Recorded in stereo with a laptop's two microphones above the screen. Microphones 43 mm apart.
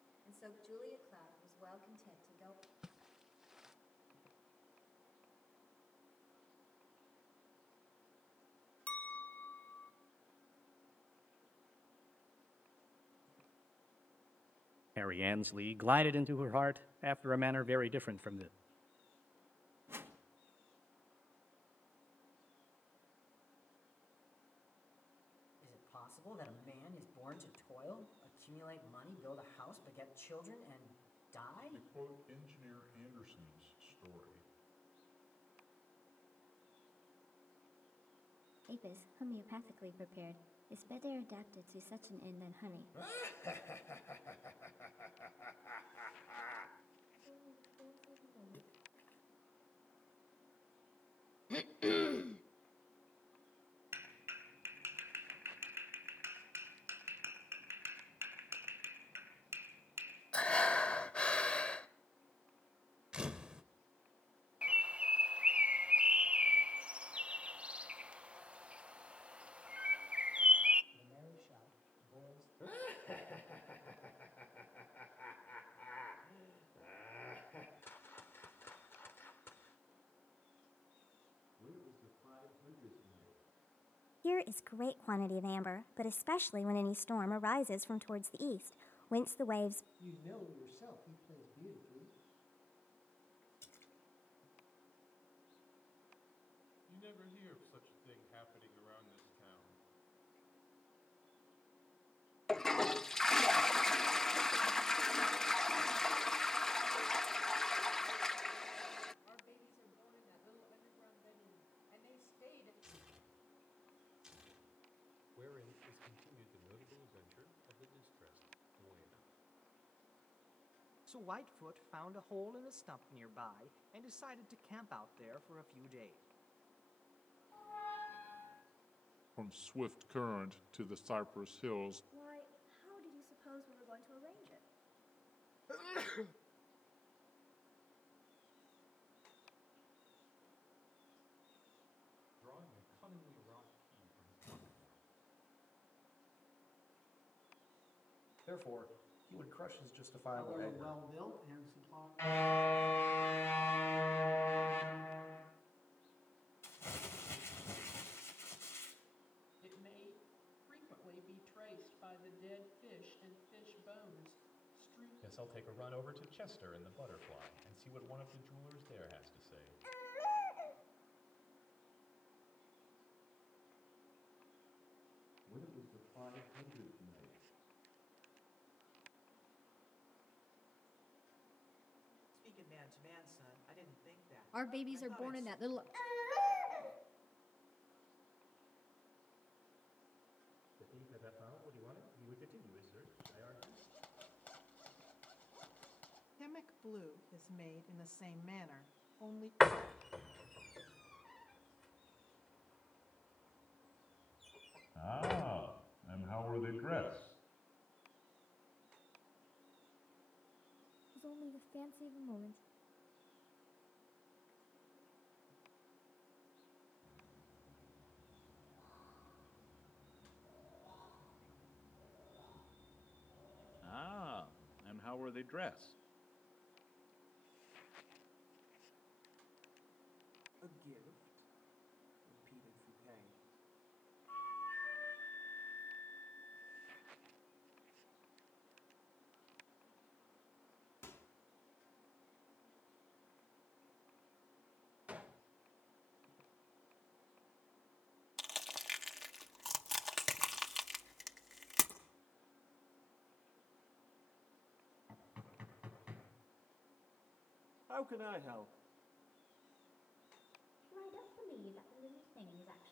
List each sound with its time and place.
0.2 s a woman speaking: 5° left (ahead or behind), 4.5 m; by 2.5 s 15° left (ahead or behind), 5.5 m
2.6 s a splash: 10° right (ahead or behind), 0.5 m
8.9 s a clink: 35° left (ahead or behind), 2.5 m
15.0 s a man speaking: 45° right (ahead or behind), 0.6 m
19.9 s a whoosh: 70° right (ahead or behind), 2.5 m
25.6 s a man speaking: 70° left (ahead or behind), 5.5 m
31.7 s a man speaking: 10° right (ahead or behind), 6 m
38.7 s a woman speaking: 70° right (ahead or behind), 2 m
42.9 s laughter: 80° left, 4.5 m
47.2 s a woman speaking: 10° left (ahead or behind), 4.5 m
48.5 s a splash: 50° left (ahead or behind), 2.5 m
51.5 s throat clearing: 25° left (ahead or behind), 0.9 m
53.9 s a clap: 80° right, 4.5 m
60.3 s breathing: 30° left (ahead or behind), 0.9 m
63.1 s a camera shutter: 20° right (ahead or behind), 1.1 m
64.6 s a bird: 30° right (ahead or behind), 0.7 m
70.9 s a man speaking: 15° right (ahead or behind), 7 m
72.6 s laughter: 45° left (ahead or behind), 3 m
77.8 s a whoosh: 60° left (ahead or behind), 3.5 m
81.6 s a man speaking: 5° right (ahead or behind), 10 m
84.2 s a woman speaking: 55° left (ahead or behind), 0.5 m
90.0 s a man speaking: 85° left, 9 m
93.6 s a splash: 80° left, 3 m
96.9 s a man speaking: 45° left (ahead or behind), 4.5 m
102.5 s a toilet flushing: 10° left (ahead or behind), 0.7 m
109.2 s a woman speaking: 75° left (ahead or behind), 6 m
112.8 s tearing paper: 15° right (ahead or behind), 3 m
115.4 s a man speaking: 40° right (ahead or behind), 3.5 m
121.1 s a man speaking: 20° right (ahead or behind), 1.0 m
127.5 s a squeak: 35° left (ahead or behind), 5 m
129.4 s a man speaking: 15° right (ahead or behind), 0.8 m
132.1 s a woman speaking: 5° right (ahead or behind), 3 m
135.7 s a sneeze: 20° left (ahead or behind), 1.3 m
142.4 s a man speaking: 20° right (ahead or behind), 4.5 m
144.4 s a camera shutter: 60° left (ahead or behind), 6 m
148.5 s a man speaking: 85° left, 5 m
150.3 s a man speaking: 10° left (ahead or behind), 8 m
152.2 s a car horn: 85° left, 10 m
156.6 s crumpling: 75° left (ahead or behind), 6 m
159.6 s a woman speaking: 25° left (ahead or behind), 6.5 m
165.2 s a man speaking: 20° left (ahead or behind), 4.5 m
169.8 s a baby crying: 75° left (ahead or behind), 2 m
175.5 s a man speaking: 50° left (ahead or behind), 8 m
182.3 s a man speaking: 15° left (ahead or behind), 5 m
184.5 s a woman speaking: 5° right (ahead or behind), 1.1 m
185.9 s a baby crying: 5° left (ahead or behind), 4.5 m
190.8 s a man speaking: 35° right (ahead or behind), 9 m
193.1 s a zipper: 40° left (ahead or behind), 4 m
196.4 s a woman speaking: 25° left (ahead or behind), 1.3 m
199.6 s a door slam: 5° left (ahead or behind), 3.5 m
204.9 s a man speaking: 30° left (ahead or behind), 7.5 m
211.2 s a woman speaking: 45° left (ahead or behind), 1.1 m
217.0 s laughter: 75° left (ahead or behind), 6.5 m
223.8 s a man speaking: 25° left (ahead or behind), 1.2 m
230.6 s a woman speaking: 80° right, 3 m
234.3 s a flute: 55° left (ahead or behind), 6.5 m
241.0 s a microwave: 80° left, 2 m
245.1 s a gunshot: 35° right (ahead or behind), 1.5 m
248.4 s crushing: centre (ahead or behind), 2.0 m
255.1 s knocking: 25° right (ahead or behind), 6 m
257.9 s a man speaking: 70° right (ahead or behind), 1.6 m
260.9 s a woman speaking: 65° left (ahead or behind), 5 m